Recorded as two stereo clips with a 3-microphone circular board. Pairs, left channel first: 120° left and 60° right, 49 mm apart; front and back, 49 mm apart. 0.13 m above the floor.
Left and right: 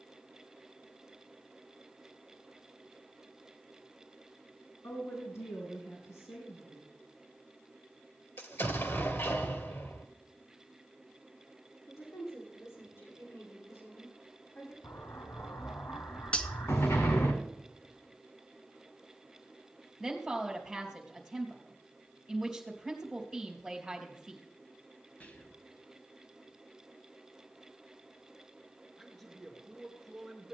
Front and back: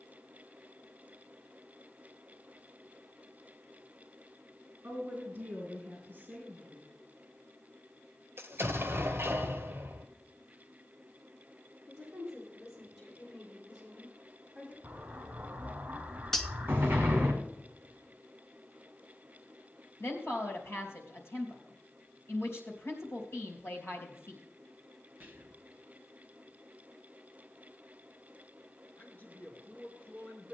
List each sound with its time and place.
4.8 s a woman speaking: 125° left, 5 m
8.4 s an explosion: 145° left, 1.2 m
11.9 s a woman speaking: 100° left, 7.5 m
14.8 s an explosion: 130° left, 2.5 m
16.3 s cutlery clinking: 75° left, 0.7 m
20.0 s a woman speaking: 25° left, 3.5 m
25.2 s whispering: 140° left, 2 m
29.0 s a man speaking: 35° left, 2 m